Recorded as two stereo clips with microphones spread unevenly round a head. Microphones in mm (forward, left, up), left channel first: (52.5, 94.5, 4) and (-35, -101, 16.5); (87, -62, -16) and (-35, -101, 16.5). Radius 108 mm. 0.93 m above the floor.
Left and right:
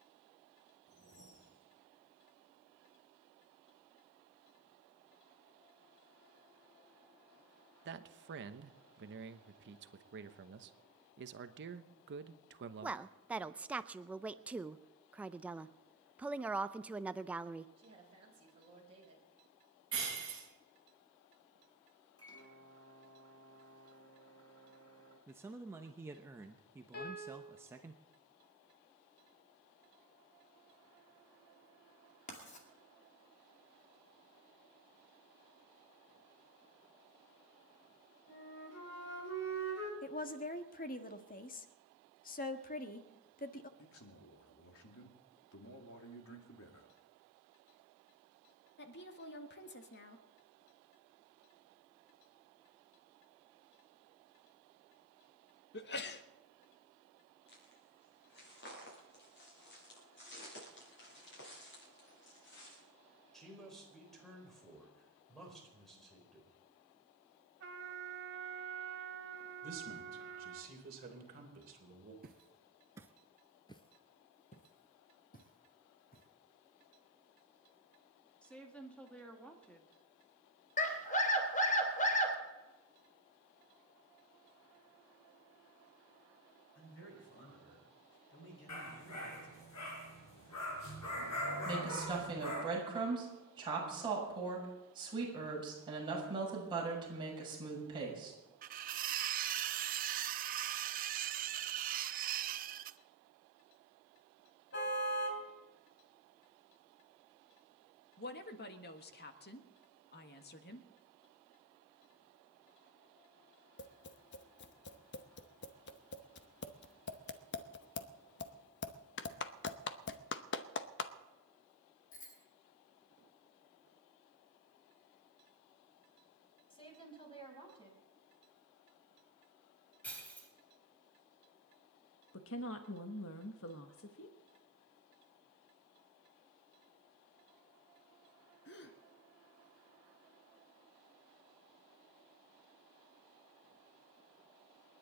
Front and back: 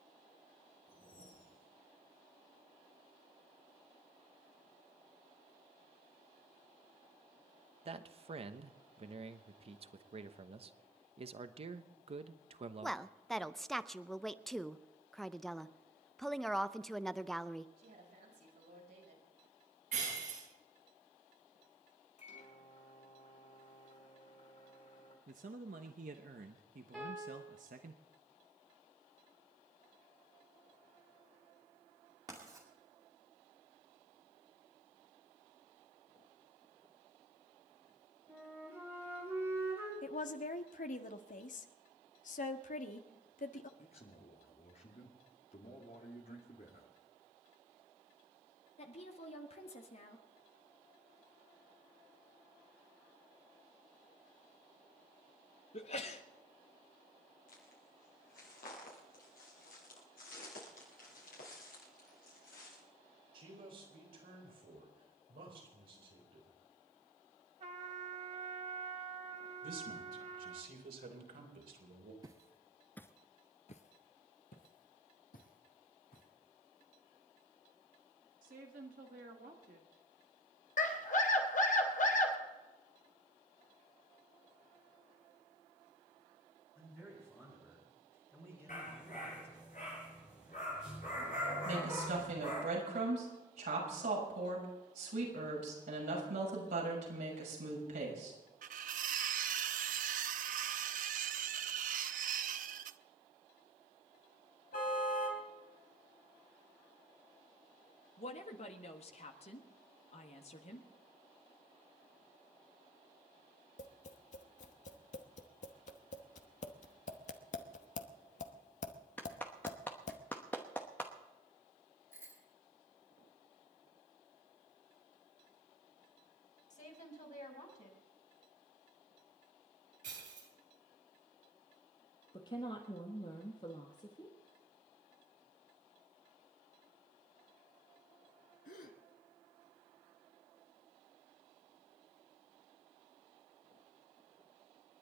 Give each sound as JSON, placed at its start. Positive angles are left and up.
{"t": 0.9, "sound": "a whoosh", "azimuth_deg": 50, "distance_m": 7.5}
{"t": 7.8, "sound": "a man speaking", "azimuth_deg": -125, "distance_m": 1.0}
{"t": 12.8, "sound": "a woman speaking", "azimuth_deg": -30, "distance_m": 0.5}
{"t": 17.8, "sound": "a woman speaking", "azimuth_deg": -175, "distance_m": 5.5}
{"t": 19.9, "sound": "breaking glass", "azimuth_deg": 180, "distance_m": 7.0}
{"t": 22.2, "sound": "a microwave", "azimuth_deg": -5, "distance_m": 5.5}
{"t": 25.3, "sound": "a man speaking", "azimuth_deg": 165, "distance_m": 0.8}
{"t": 26.9, "sound": "a piano", "azimuth_deg": 110, "distance_m": 2.5}
{"t": 32.3, "sound": "writing", "azimuth_deg": 120, "distance_m": 2.5}
{"t": 38.3, "sound": "a flute", "azimuth_deg": 100, "distance_m": 4.0}
{"t": 40.0, "sound": "a woman speaking", "azimuth_deg": 15, "distance_m": 1.2}
{"t": 43.8, "sound": "a man speaking", "azimuth_deg": 60, "distance_m": 2.5}
{"t": 48.8, "sound": "a woman speaking", "azimuth_deg": 40, "distance_m": 1.7}
{"t": 55.7, "sound": "a sneeze", "azimuth_deg": 35, "distance_m": 1.2}
{"t": 57.5, "sound": "footsteps", "azimuth_deg": 25, "distance_m": 6.5}
{"t": 63.3, "sound": "a man speaking", "azimuth_deg": 155, "distance_m": 5.0}
{"t": 67.6, "sound": "a trumpet", "azimuth_deg": -150, "distance_m": 2.0}
{"t": 69.6, "sound": "a man speaking", "azimuth_deg": -165, "distance_m": 3.5}
{"t": 72.2, "sound": "footsteps", "azimuth_deg": -135, "distance_m": 1.3}
{"t": 78.4, "sound": "a woman speaking", "azimuth_deg": 150, "distance_m": 1.9}
{"t": 80.8, "sound": "a scream", "azimuth_deg": 10, "distance_m": 3.0}
{"t": 86.8, "sound": "a man speaking", "azimuth_deg": 100, "distance_m": 7.5}
{"t": 88.7, "sound": "a dog barking", "azimuth_deg": 75, "distance_m": 4.5}
{"t": 91.7, "sound": "a woman speaking", "azimuth_deg": 175, "distance_m": 6.5}
{"t": 98.6, "sound": "cutlery clinking", "azimuth_deg": -165, "distance_m": 0.5}
{"t": 104.7, "sound": "a car horn", "azimuth_deg": 30, "distance_m": 3.5}
{"t": 108.2, "sound": "a woman speaking", "azimuth_deg": 35, "distance_m": 1.5}
{"t": 113.8, "sound": "tapping", "azimuth_deg": 35, "distance_m": 0.9}
{"t": 119.2, "sound": "a clap", "azimuth_deg": 90, "distance_m": 0.9}
{"t": 122.1, "sound": "a bicycle bell", "azimuth_deg": 100, "distance_m": 7.0}
{"t": 126.7, "sound": "a woman speaking", "azimuth_deg": 0, "distance_m": 4.5}
{"t": 130.0, "sound": "breaking glass", "azimuth_deg": 150, "distance_m": 2.5}
{"t": 132.3, "sound": "a woman speaking", "azimuth_deg": 75, "distance_m": 1.1}
{"t": 138.7, "sound": "a gasp", "azimuth_deg": 35, "distance_m": 1.7}